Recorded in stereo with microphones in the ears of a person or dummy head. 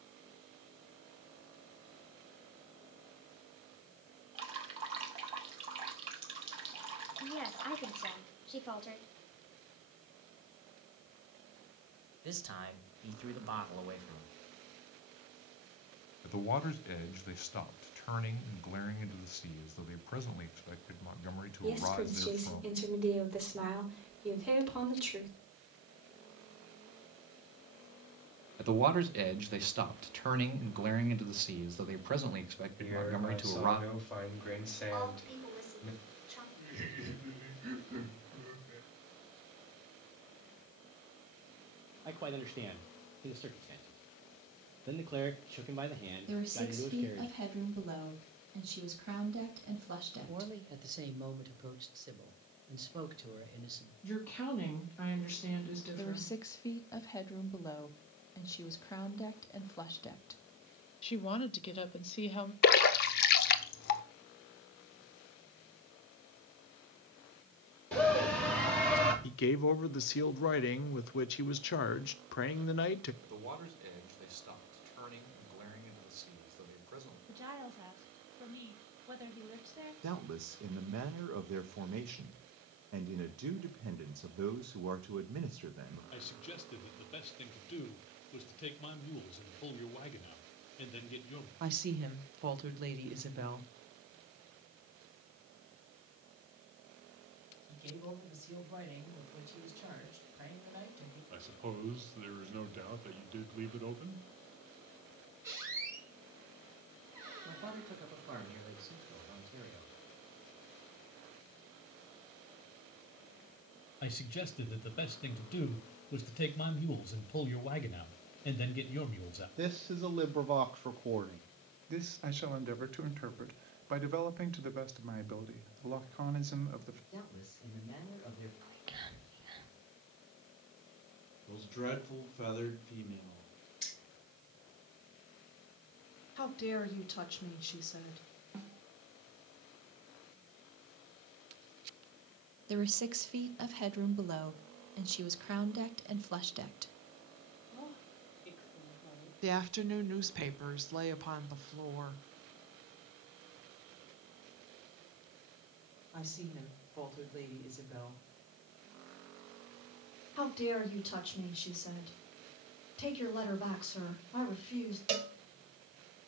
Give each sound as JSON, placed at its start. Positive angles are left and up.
{"t": 4.3, "sound": "dripping", "side_deg": -30, "distance_m": 2.0}
{"t": 7.2, "sound": "a woman speaking", "side_deg": 0, "distance_m": 2.5}
{"t": 12.2, "sound": "a man speaking", "side_deg": -65, "distance_m": 1.4}
{"t": 16.2, "sound": "a man speaking", "side_deg": 55, "distance_m": 0.7}
{"t": 21.6, "sound": "a woman speaking", "side_deg": -5, "distance_m": 5.0}
{"t": 28.6, "sound": "a man speaking", "side_deg": -50, "distance_m": 1.3}
{"t": 32.8, "sound": "a man speaking", "side_deg": 0, "distance_m": 3.0}
{"t": 34.9, "sound": "a woman speaking", "side_deg": -5, "distance_m": 5.5}
{"t": 36.6, "sound": "laughter", "side_deg": -45, "distance_m": 3.0}
{"t": 42.0, "sound": "a man speaking", "side_deg": -20, "distance_m": 0.9}
{"t": 46.3, "sound": "a woman speaking", "side_deg": -70, "distance_m": 3.0}
{"t": 50.3, "sound": "a man speaking", "side_deg": -20, "distance_m": 1.6}
{"t": 54.0, "sound": "a woman speaking", "side_deg": 10, "distance_m": 1.7}
{"t": 56.0, "sound": "a woman speaking", "side_deg": 20, "distance_m": 0.8}
{"t": 61.0, "sound": "a woman speaking", "side_deg": 30, "distance_m": 0.6}
{"t": 62.6, "sound": "a splash", "side_deg": 50, "distance_m": 0.8}
{"t": 67.9, "sound": "a scream", "side_deg": 5, "distance_m": 3.0}
{"t": 69.2, "sound": "a man speaking", "side_deg": 55, "distance_m": 0.5}
{"t": 73.2, "sound": "a man speaking", "side_deg": -70, "distance_m": 2.5}
{"t": 77.3, "sound": "a woman speaking", "side_deg": -15, "distance_m": 1.6}
{"t": 80.0, "sound": "a man speaking", "side_deg": -75, "distance_m": 0.9}
{"t": 86.1, "sound": "a man speaking", "side_deg": 35, "distance_m": 1.3}
{"t": 91.6, "sound": "a woman speaking", "side_deg": -50, "distance_m": 1.1}
{"t": 97.7, "sound": "a man speaking", "side_deg": -10, "distance_m": 5.0}
{"t": 101.3, "sound": "a man speaking", "side_deg": -40, "distance_m": 1.5}
{"t": 105.4, "sound": "a squeak", "side_deg": -15, "distance_m": 3.0}
{"t": 107.5, "sound": "a man speaking", "side_deg": -45, "distance_m": 1.8}
{"t": 114.0, "sound": "a man speaking", "side_deg": 40, "distance_m": 0.6}
{"t": 119.6, "sound": "a man speaking", "side_deg": -40, "distance_m": 0.6}
{"t": 121.9, "sound": "a man speaking", "side_deg": -50, "distance_m": 1.0}
{"t": 127.1, "sound": "a man speaking", "side_deg": 25, "distance_m": 3.0}
{"t": 128.6, "sound": "whispering", "side_deg": -25, "distance_m": 0.8}
{"t": 131.5, "sound": "a man speaking", "side_deg": 40, "distance_m": 3.5}
{"t": 133.8, "sound": "keys jangling", "side_deg": 0, "distance_m": 5.5}
{"t": 136.4, "sound": "a woman speaking", "side_deg": 55, "distance_m": 1.4}
{"t": 138.5, "sound": "a snare drum", "side_deg": -10, "distance_m": 1.4}
{"t": 142.7, "sound": "a woman speaking", "side_deg": -75, "distance_m": 0.9}
{"t": 147.7, "sound": "a woman speaking", "side_deg": 5, "distance_m": 4.5}
{"t": 149.4, "sound": "a woman speaking", "side_deg": -60, "distance_m": 0.7}
{"t": 156.1, "sound": "a woman speaking", "side_deg": -10, "distance_m": 4.5}
{"t": 160.4, "sound": "a woman speaking", "side_deg": 30, "distance_m": 3.0}
{"t": 165.1, "sound": "a cowbell", "side_deg": -30, "distance_m": 1.4}